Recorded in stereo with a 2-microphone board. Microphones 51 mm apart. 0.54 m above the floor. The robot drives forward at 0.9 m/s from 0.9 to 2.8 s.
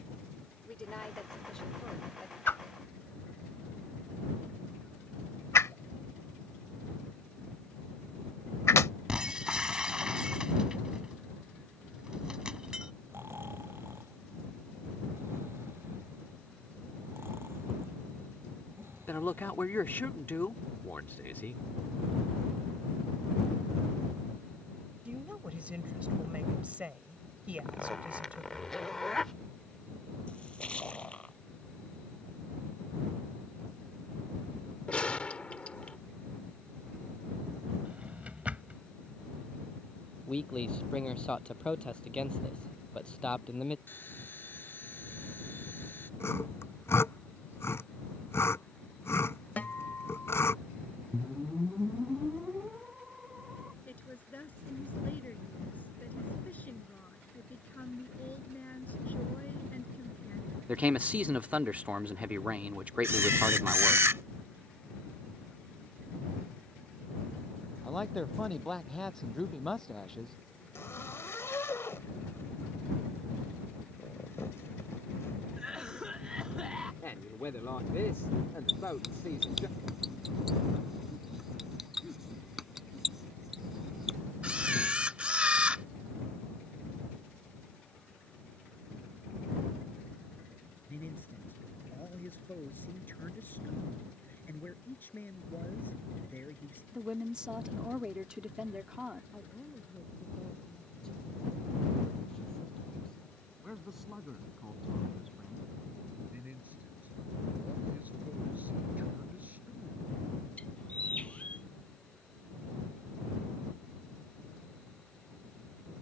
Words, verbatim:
We deny that sufficient proof, but better look out where you're shooting to, warned Stacy. Do you know what his interest will make him say? He asked as he took it. Weekly, Springer sought to protest against this, but stopped in the mid- It was thus in his later years that his fishing rod had become the old man's joy and companion. There came a season of thunderstorms and heavy rain, which greatly retarded my work. I like their funny black hats and droopy mustaches. And in weather like this, and the boating season... In an instant, all his foes seemed turned to stone, and where each man was, there he stood. The women sought an orator to defend their cause. I only hope to go. Where's the sluggard? Called Tom to his friend. In an instant, all his foes seemed turned to stone.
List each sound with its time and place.
0.6 s a woman speaking: 20° left (ahead or behind); by 2.4 s 10° left (ahead or behind)
2.5 s a whoosh: 45° left (ahead or behind); by 8.9 s 65° left (ahead or behind)
9.1 s breaking glass: 15° right (ahead or behind)
13.1 s snoring: 50° right (ahead or behind)
19.1 s a man speaking: 40° left (ahead or behind)
25.1 s a woman speaking: 25° right (ahead or behind)
27.6 s a zipper: 10° left (ahead or behind)
30.3 s a splash: 25° left (ahead or behind)
34.9 s a gunshot: 25° left (ahead or behind)
37.9 s a drawer: 30° right (ahead or behind)
40.3 s a man speaking: 20° left (ahead or behind)
43.9 s a bell: 40° left (ahead or behind)
46.2 s sawing: 60° left (ahead or behind)
49.6 s a guitar: 35° left (ahead or behind)
51.1 s a whoosh: 15° right (ahead or behind)
53.8 s a woman speaking: 35° left (ahead or behind)
60.7 s a man speaking: 30° right (ahead or behind)
63.0 s a camera shutter: 55° right (ahead or behind)
67.8 s a man speaking: 10° left (ahead or behind)
70.8 s a zipper: 60° left (ahead or behind)
75.6 s a cough: 15° right (ahead or behind)
77.0 s a man speaking: 50° left (ahead or behind)
78.7 s a squeak: 5° right (ahead or behind)
84.4 s a camera shutter: 25° right (ahead or behind)
90.9 s a man speaking: 40° left (ahead or behind)
96.9 s a woman speaking: 20° right (ahead or behind)
99.3 s a woman speaking: 15° left (ahead or behind)
103.6 s a man speaking: 5° right (ahead or behind)
106.3 s a man speaking: 35° right (ahead or behind)
110.6 s a bird: 25° left (ahead or behind)